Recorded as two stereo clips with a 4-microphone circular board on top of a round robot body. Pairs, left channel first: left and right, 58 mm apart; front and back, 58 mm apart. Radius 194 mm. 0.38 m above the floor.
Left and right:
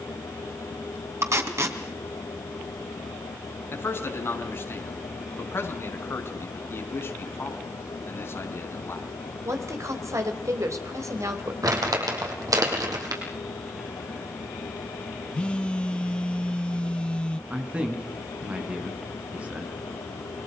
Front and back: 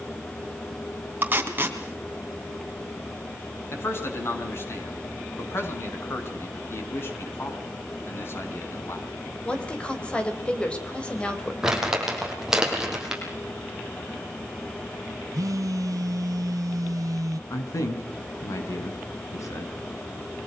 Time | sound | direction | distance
1.2 | tape being pulled | 125° right | 3.5 m
3.7 | a man speaking | 45° left | 6 m
9.4 | a woman speaking | 70° right | 3.5 m
11.6 | crumpling | 100° right | 5.5 m
15.3 | a phone buzzing | 165° left | 0.7 m
17.5 | a man speaking | 20° right | 5.5 m